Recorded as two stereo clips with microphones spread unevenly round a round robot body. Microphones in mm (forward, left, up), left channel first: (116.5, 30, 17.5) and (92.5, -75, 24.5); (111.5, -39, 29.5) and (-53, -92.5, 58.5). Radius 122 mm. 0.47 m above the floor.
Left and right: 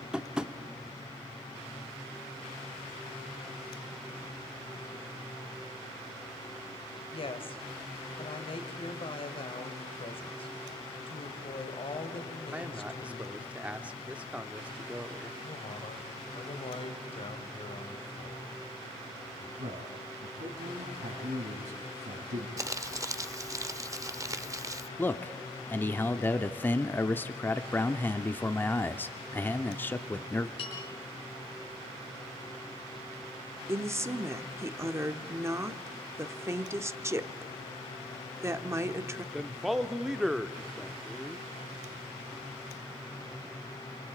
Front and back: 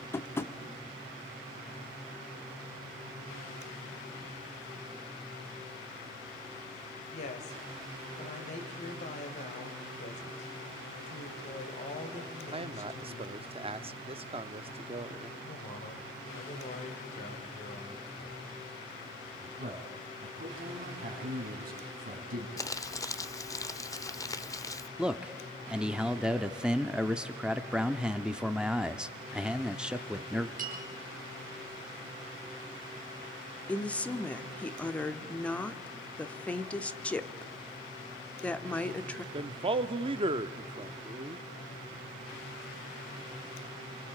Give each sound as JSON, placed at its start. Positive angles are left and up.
{"t": 0.1, "sound": "tapping", "azimuth_deg": -20, "distance_m": 1.2}
{"t": 7.1, "sound": "a woman speaking", "azimuth_deg": 60, "distance_m": 2.5}
{"t": 12.5, "sound": "a man speaking", "azimuth_deg": -175, "distance_m": 0.8}
{"t": 15.4, "sound": "a man speaking", "azimuth_deg": 60, "distance_m": 2.5}
{"t": 19.6, "sound": "a man speaking", "azimuth_deg": -125, "distance_m": 4.0}
{"t": 22.6, "sound": "crumpling", "azimuth_deg": -45, "distance_m": 1.3}
{"t": 25.0, "sound": "a man speaking", "azimuth_deg": 95, "distance_m": 0.7}
{"t": 30.6, "sound": "a bell", "azimuth_deg": 140, "distance_m": 3.5}
{"t": 33.7, "sound": "a woman speaking", "azimuth_deg": -45, "distance_m": 1.2}
{"t": 39.3, "sound": "a man speaking", "azimuth_deg": 160, "distance_m": 0.7}